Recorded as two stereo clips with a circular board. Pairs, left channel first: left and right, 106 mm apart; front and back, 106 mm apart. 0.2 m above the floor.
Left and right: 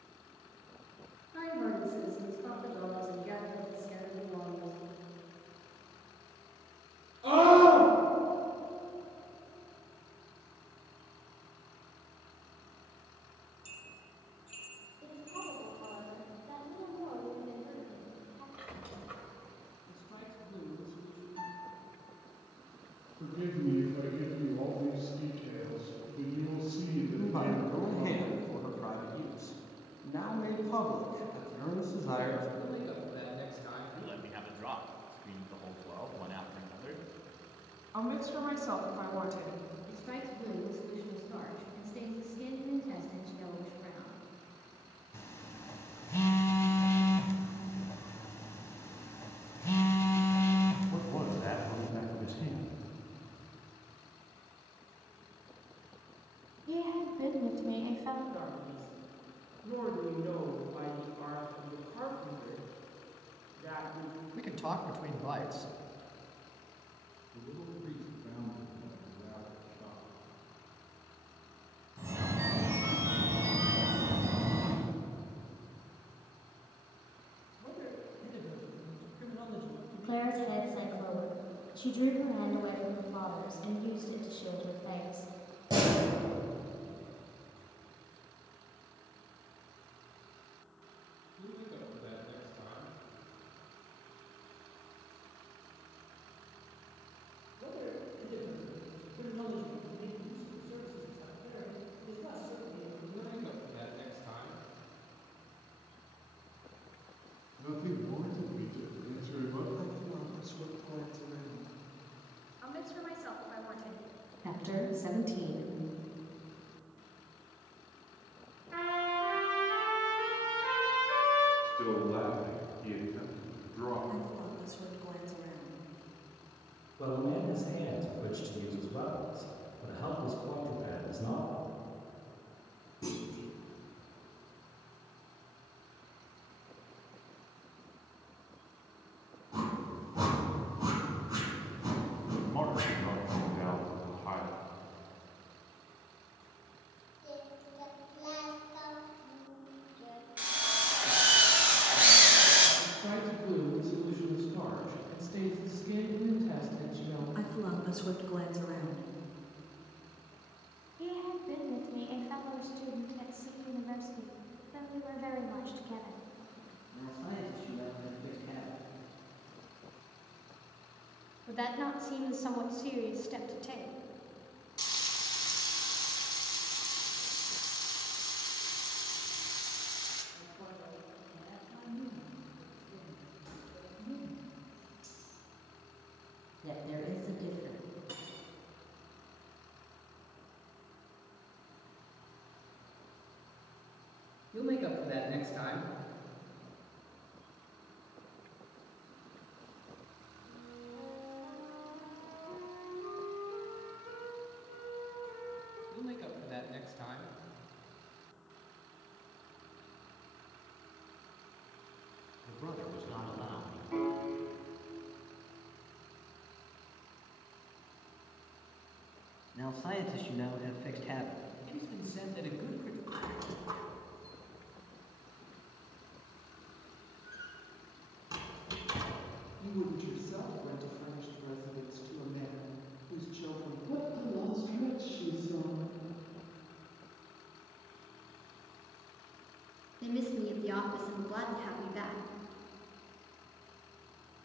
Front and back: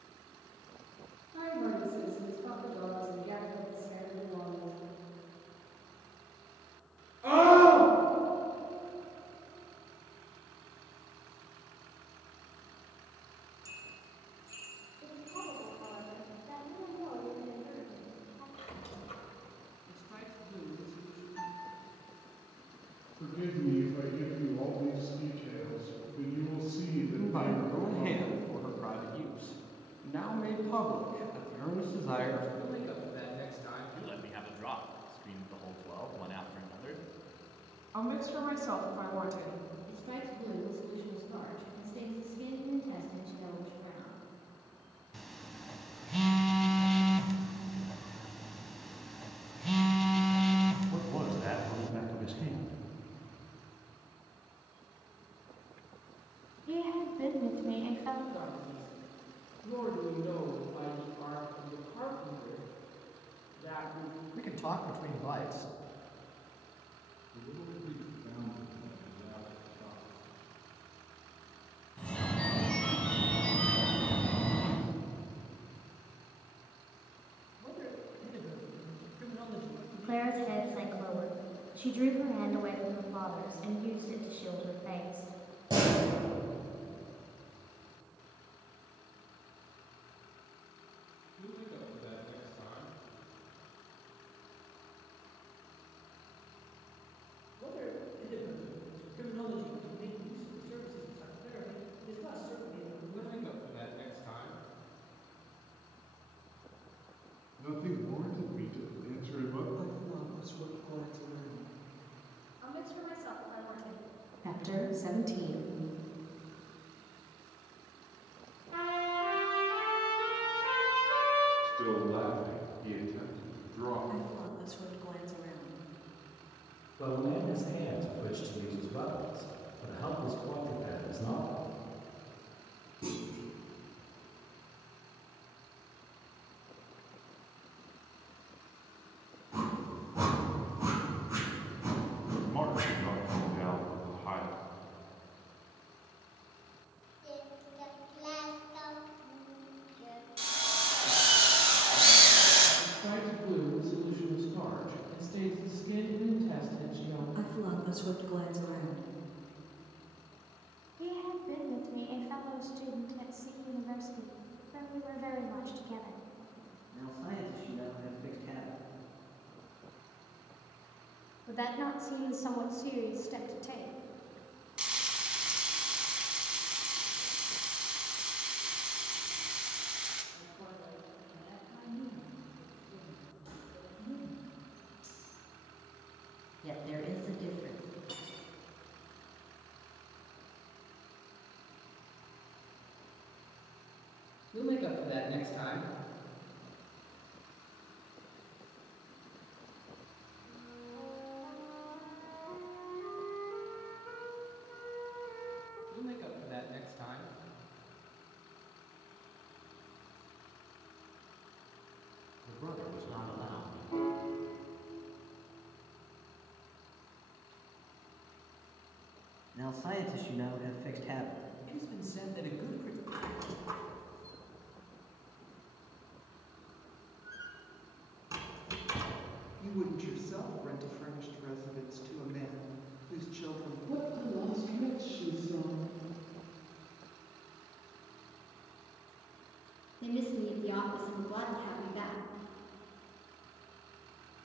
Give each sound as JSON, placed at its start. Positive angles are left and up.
{"t": 1.3, "sound": "a woman speaking", "azimuth_deg": 175, "distance_m": 4.0}
{"t": 7.2, "sound": "a scream", "azimuth_deg": -115, "distance_m": 3.0}
{"t": 13.7, "sound": "a bell", "azimuth_deg": 120, "distance_m": 1.2}
{"t": 15.0, "sound": "a woman speaking", "azimuth_deg": -115, "distance_m": 4.0}
{"t": 18.5, "sound": "a squeak", "azimuth_deg": -15, "distance_m": 2.5}
{"t": 19.9, "sound": "a woman speaking", "azimuth_deg": 90, "distance_m": 1.6}
{"t": 21.4, "sound": "a guitar", "azimuth_deg": -70, "distance_m": 3.0}
{"t": 23.2, "sound": "a man speaking", "azimuth_deg": -55, "distance_m": 2.5}
{"t": 27.1, "sound": "a man speaking", "azimuth_deg": 65, "distance_m": 1.5}
{"t": 32.6, "sound": "a man speaking", "azimuth_deg": 50, "distance_m": 2.0}
{"t": 33.9, "sound": "a man speaking", "azimuth_deg": -65, "distance_m": 1.1}
{"t": 37.9, "sound": "a woman speaking", "azimuth_deg": -135, "distance_m": 1.4}
{"t": 39.9, "sound": "a woman speaking", "azimuth_deg": 175, "distance_m": 3.0}
{"t": 45.1, "sound": "a phone buzzing", "azimuth_deg": 85, "distance_m": 0.6}
{"t": 50.9, "sound": "a man speaking", "azimuth_deg": 110, "distance_m": 1.4}
{"t": 56.7, "sound": "a woman speaking", "azimuth_deg": -115, "distance_m": 1.3}
{"t": 58.3, "sound": "a man speaking", "azimuth_deg": -30, "distance_m": 2.5}
{"t": 64.3, "sound": "a man speaking", "azimuth_deg": -10, "distance_m": 1.0}
{"t": 67.3, "sound": "a man speaking", "azimuth_deg": -175, "distance_m": 3.0}
{"t": 72.0, "sound": "a phone ringing", "azimuth_deg": -70, "distance_m": 0.7}
{"t": 77.6, "sound": "a man speaking", "azimuth_deg": 115, "distance_m": 1.6}
{"t": 80.0, "sound": "a woman speaking", "azimuth_deg": 110, "distance_m": 1.5}
{"t": 85.7, "sound": "a door slam", "azimuth_deg": -135, "distance_m": 3.5}
{"t": 91.4, "sound": "a man speaking", "azimuth_deg": -35, "distance_m": 3.5}
{"t": 97.6, "sound": "a man speaking", "azimuth_deg": -85, "distance_m": 3.5}
{"t": 103.1, "sound": "a man speaking", "azimuth_deg": -50, "distance_m": 1.3}
{"t": 107.6, "sound": "a man speaking", "azimuth_deg": -115, "distance_m": 2.0}
{"t": 109.8, "sound": "a woman speaking", "azimuth_deg": 180, "distance_m": 3.0}
{"t": 112.6, "sound": "a woman speaking", "azimuth_deg": -175, "distance_m": 2.0}
{"t": 114.4, "sound": "a woman speaking", "azimuth_deg": -140, "distance_m": 1.6}
{"t": 118.7, "sound": "a trumpet", "azimuth_deg": -160, "distance_m": 3.5}
{"t": 121.6, "sound": "a man speaking", "azimuth_deg": 160, "distance_m": 2.5}
{"t": 124.1, "sound": "a woman speaking", "azimuth_deg": -80, "distance_m": 1.7}
{"t": 127.0, "sound": "a man speaking", "azimuth_deg": 45, "distance_m": 3.0}
{"t": 133.0, "sound": "a clunk", "azimuth_deg": 145, "distance_m": 1.9}
{"t": 139.5, "sound": "a whoosh", "azimuth_deg": -130, "distance_m": 2.5}
{"t": 142.4, "sound": "a man speaking", "azimuth_deg": 60, "distance_m": 1.6}
{"t": 147.2, "sound": "singing", "azimuth_deg": 80, "distance_m": 1.6}
{"t": 150.4, "sound": "a drill", "azimuth_deg": -165, "distance_m": 2.0}
{"t": 152.8, "sound": "a woman speaking", "azimuth_deg": -145, "distance_m": 3.0}
{"t": 157.3, "sound": "a woman speaking", "azimuth_deg": 170, "distance_m": 2.0}
{"t": 161.0, "sound": "a woman speaking", "azimuth_deg": -140, "distance_m": 1.4}
{"t": 166.9, "sound": "a man speaking", "azimuth_deg": 130, "distance_m": 1.6}
{"t": 171.5, "sound": "a woman speaking", "azimuth_deg": 15, "distance_m": 1.1}
{"t": 174.8, "sound": "frying", "azimuth_deg": 105, "distance_m": 0.9}
{"t": 180.3, "sound": "a woman speaking", "azimuth_deg": -150, "distance_m": 4.0}
{"t": 183.4, "sound": "keys jangling", "azimuth_deg": 180, "distance_m": 3.5}
{"t": 186.6, "sound": "a woman speaking", "azimuth_deg": -80, "distance_m": 1.2}
{"t": 188.1, "sound": "cutlery clinking", "azimuth_deg": -30, "distance_m": 1.5}
{"t": 194.5, "sound": "a man speaking", "azimuth_deg": -30, "distance_m": 2.5}
{"t": 200.5, "sound": "a flute", "azimuth_deg": -85, "distance_m": 1.2}
{"t": 205.9, "sound": "a man speaking", "azimuth_deg": 180, "distance_m": 1.3}
{"t": 212.4, "sound": "a man speaking", "azimuth_deg": 170, "distance_m": 1.8}
{"t": 213.9, "sound": "a piano", "azimuth_deg": -10, "distance_m": 1.3}
{"t": 219.5, "sound": "a man speaking", "azimuth_deg": 155, "distance_m": 1.0}
{"t": 221.7, "sound": "a man speaking", "azimuth_deg": 30, "distance_m": 1.3}
{"t": 223.1, "sound": "a squeak", "azimuth_deg": -130, "distance_m": 1.1}
{"t": 229.6, "sound": "a woman speaking", "azimuth_deg": 80, "distance_m": 1.8}
{"t": 233.9, "sound": "a woman speaking", "azimuth_deg": 135, "distance_m": 1.8}
{"t": 240.0, "sound": "a woman speaking", "azimuth_deg": -5, "distance_m": 2.5}